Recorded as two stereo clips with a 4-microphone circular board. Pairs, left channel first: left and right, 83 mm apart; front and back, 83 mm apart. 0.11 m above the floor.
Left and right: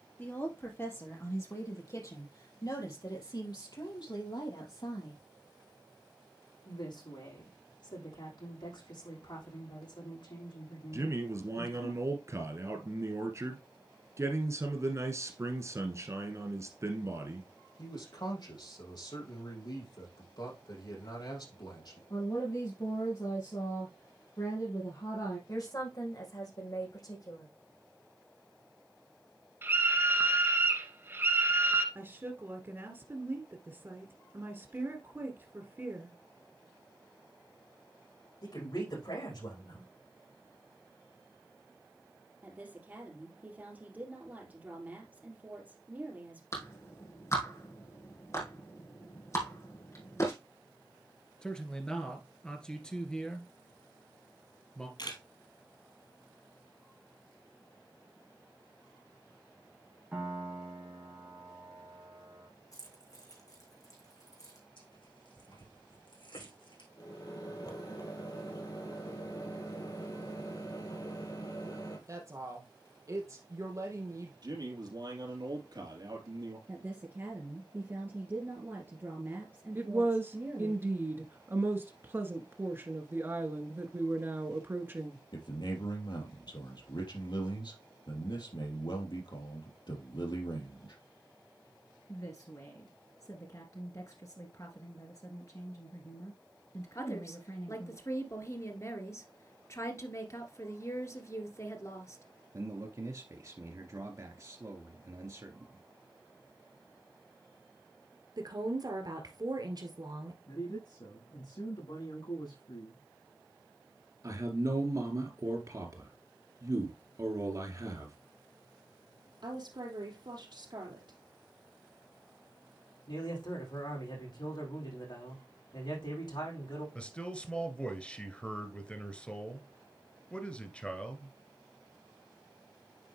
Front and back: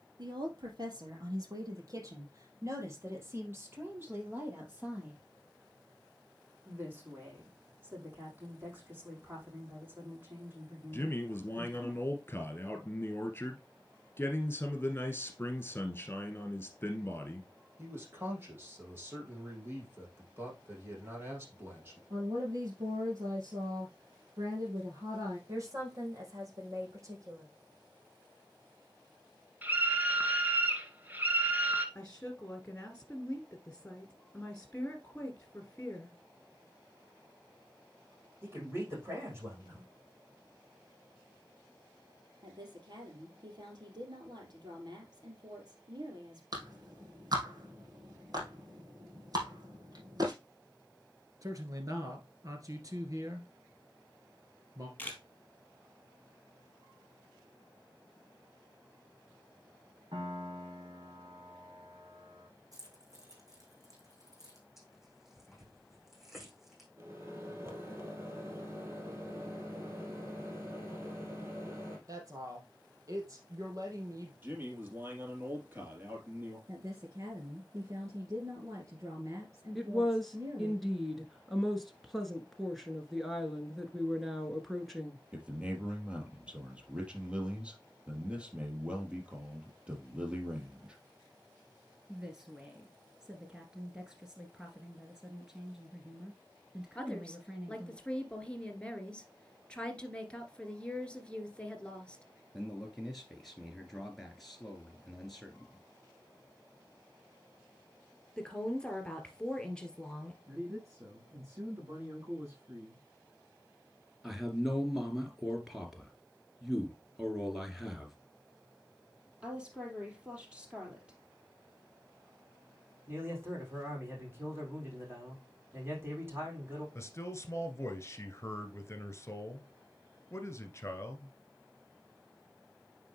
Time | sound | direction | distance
0.2 | a woman speaking | 155° left | 3.5 m
6.7 | a woman speaking | 115° left | 6.5 m
10.9 | a man speaking | 55° right | 2 m
17.8 | a man speaking | 115° left | 4.5 m
22.1 | a woman speaking | 135° left | 3.5 m
25.5 | a woman speaking | 130° left | 5 m
29.6 | a scream | 130° right | 1.9 m
31.9 | a woman speaking | 60° right | 1.7 m
38.4 | a man speaking | 120° left | 6 m
42.4 | a woman speaking | 160° right | 4 m
46.5 | a clap | 140° left | 3.5 m
51.4 | a man speaking | 165° left | 2 m
55.0 | a camera shutter | 70° left | 3.5 m
60.1 | a piano | 160° right | 3 m
62.7 | keys jangling | 130° left | 5 m
64.8 | tearing paper | 95° left | 5 m
67.0 | a microwave | 125° left | 2.5 m
72.1 | a woman speaking | 135° right | 3.5 m
74.4 | a man speaking | 120° right | 3.5 m
76.7 | a woman speaking | 145° right | 2.5 m
79.8 | a woman speaking | 85° right | 1.2 m
85.3 | a man speaking | 105° left | 3 m
92.1 | a woman speaking | 100° left | 1.6 m
97.0 | a woman speaking | 70° left | 1.8 m
102.5 | a man speaking | 90° right | 1.6 m
108.4 | a woman speaking | 80° right | 1.9 m
110.5 | a man speaking | 125° left | 5.5 m
114.2 | a man speaking | 95° right | 2 m
119.4 | a woman speaking | 105° right | 3.5 m
123.1 | a man speaking | 115° left | 6.5 m
127.0 | a man speaking | 20° left | 1.5 m